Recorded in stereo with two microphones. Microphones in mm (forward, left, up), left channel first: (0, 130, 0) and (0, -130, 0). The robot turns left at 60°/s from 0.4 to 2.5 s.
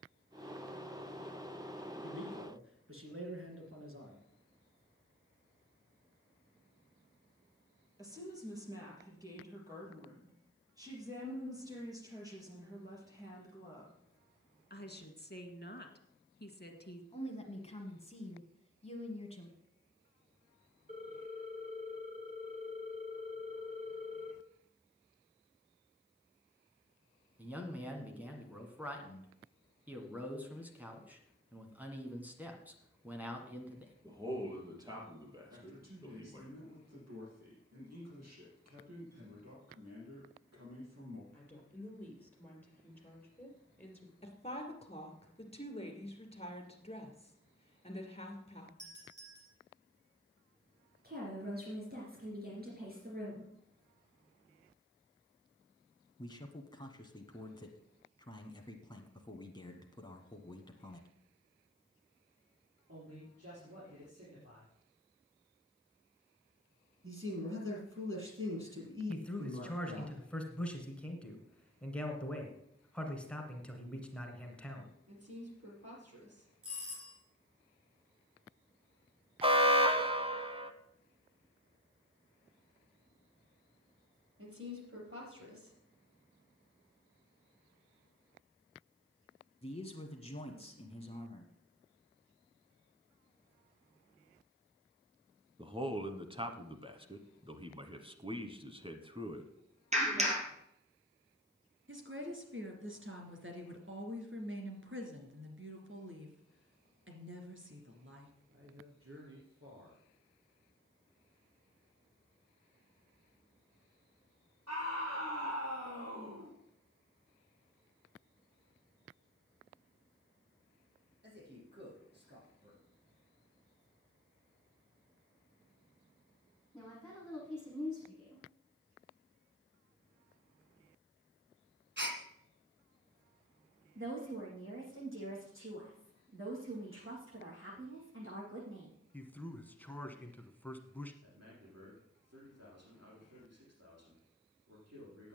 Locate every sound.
2.0 s a man speaking: 50° right (ahead or behind), 3 m; by 4.2 s 55° right (ahead or behind), 3 m
8.0 s a woman speaking: 15° right (ahead or behind), 4 m
14.7 s a woman speaking: 40° left (ahead or behind), 1.5 m
17.1 s a woman speaking: 25° left (ahead or behind), 1.3 m
20.9 s a ringtone: 30° right (ahead or behind), 1.3 m
27.4 s a man speaking: 5° right (ahead or behind), 1.9 m
34.0 s a man speaking: 15° right (ahead or behind), 4 m
35.5 s a man speaking: 75° right (ahead or behind), 6 m
41.3 s a woman speaking: 5° left (ahead or behind), 4 m
44.2 s a woman speaking: 20° left (ahead or behind), 2.5 m
48.8 s a doorbell: 45° right (ahead or behind), 5 m
51.0 s a woman speaking: 35° right (ahead or behind), 3 m
56.2 s a man speaking: 15° left (ahead or behind), 1.1 m
62.9 s a man speaking: 65° right (ahead or behind), 4.5 m
67.0 s a man speaking: 55° right (ahead or behind), 4.5 m
69.1 s a man speaking: 5° left (ahead or behind), 2 m
75.1 s a woman speaking: 70° right (ahead or behind), 4.5 m
76.6 s a doorbell: 60° right (ahead or behind), 6 m
79.4 s an alarm: 20° right (ahead or behind), 0.9 m
84.4 s a woman speaking: 55° right (ahead or behind), 4 m
89.6 s a man speaking: 25° left (ahead or behind), 1.1 m
95.6 s a man speaking: 20° right (ahead or behind), 1.0 m
99.9 s a clap: 25° right (ahead or behind), 3 m
101.9 s a woman speaking: 50° right (ahead or behind), 2 m
108.5 s a man speaking: 55° right (ahead or behind), 3 m
114.7 s a scream: 75° right (ahead or behind), 5 m
121.2 s a man speaking: 40° right (ahead or behind), 5 m
126.7 s a woman speaking: centre (ahead or behind), 6 m
132.0 s a gasp: 45° right (ahead or behind), 1.7 m
133.9 s a woman speaking: 50° right (ahead or behind), 8 m
139.1 s a man speaking: 5° left (ahead or behind), 1.1 m
141.2 s a man speaking: 75° right (ahead or behind), 5 m